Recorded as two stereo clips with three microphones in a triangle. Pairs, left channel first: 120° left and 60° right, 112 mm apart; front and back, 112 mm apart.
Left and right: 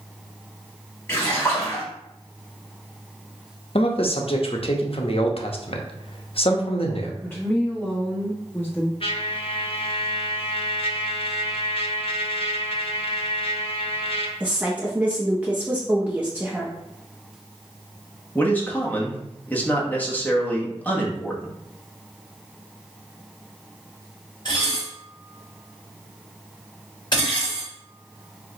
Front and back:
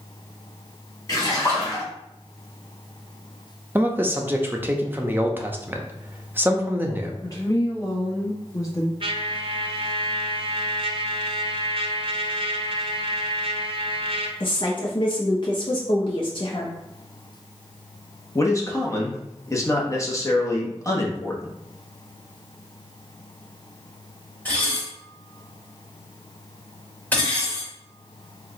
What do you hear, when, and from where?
1.1 s a splash: 55° left, 2.5 m
3.8 s a man speaking: 110° left, 0.8 m
7.2 s a woman speaking: 55° left, 1.6 m
9.0 s a trumpet: 145° left, 0.6 m
14.4 s a woman speaking: 15° left, 0.9 m
18.4 s a man speaking: 50° left, 1.1 m
24.4 s dishes clattering: 75° left, 2 m